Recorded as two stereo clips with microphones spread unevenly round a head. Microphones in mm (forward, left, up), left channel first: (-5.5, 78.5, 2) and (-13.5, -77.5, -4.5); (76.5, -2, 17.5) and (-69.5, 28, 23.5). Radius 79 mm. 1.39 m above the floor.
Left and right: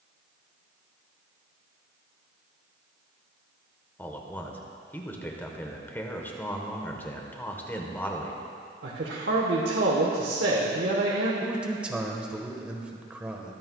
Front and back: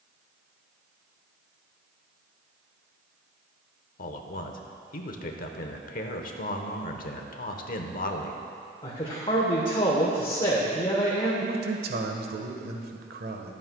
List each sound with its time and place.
4.0 s a man speaking: 10° left, 1.1 m
8.8 s a man speaking: 70° right, 1.2 m
11.4 s a man speaking: 175° right, 1.3 m